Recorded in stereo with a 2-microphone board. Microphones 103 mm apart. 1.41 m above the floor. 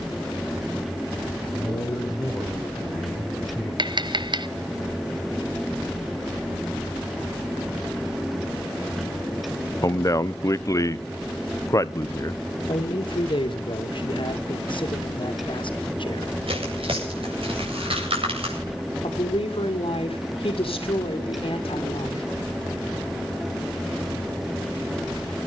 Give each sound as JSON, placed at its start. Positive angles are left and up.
{"t": 1.5, "sound": "a man speaking", "side_deg": 10, "distance_m": 7.5}
{"t": 3.8, "sound": "tapping", "side_deg": -50, "distance_m": 0.8}
{"t": 9.8, "sound": "a man speaking", "side_deg": 35, "distance_m": 0.8}
{"t": 12.7, "sound": "a man speaking", "side_deg": 55, "distance_m": 2.0}
{"t": 16.5, "sound": "tearing paper", "side_deg": -65, "distance_m": 8.0}
{"t": 19.0, "sound": "a woman speaking", "side_deg": 60, "distance_m": 3.5}